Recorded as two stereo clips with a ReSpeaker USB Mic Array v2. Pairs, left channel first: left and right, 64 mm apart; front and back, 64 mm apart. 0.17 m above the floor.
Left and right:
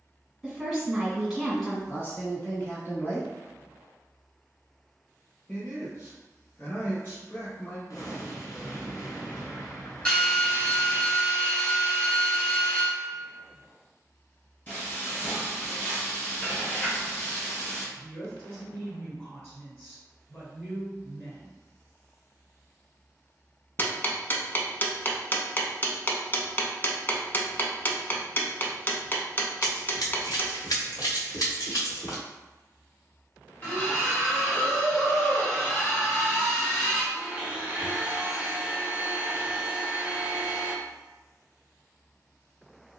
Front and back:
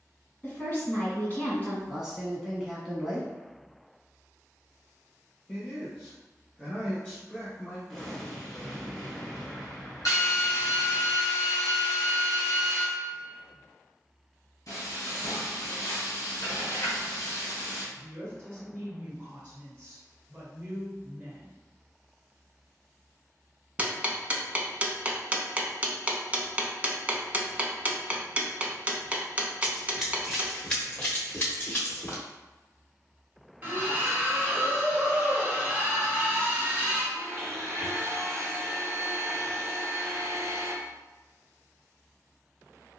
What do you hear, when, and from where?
0.4 s a woman speaking: straight ahead, 1.6 m
1.9 s a man speaking: 95° left, 1.2 m
5.5 s a man speaking: 55° left, 1.9 m
7.9 s an explosion: 85° left, 1.3 m
10.1 s a drill: 25° left, 1.9 m
14.7 s frying: 30° left, 1.8 m
17.9 s a woman speaking: 145° left, 1.6 m
23.8 s ticking: 125° left, 0.5 m
29.6 s running footsteps: 100° left, 1.1 m; by 32.2 s 55° left, 2 m
33.6 s a splash: 135° left, 1.7 m
37.1 s a blender: 155° right, 1.0 m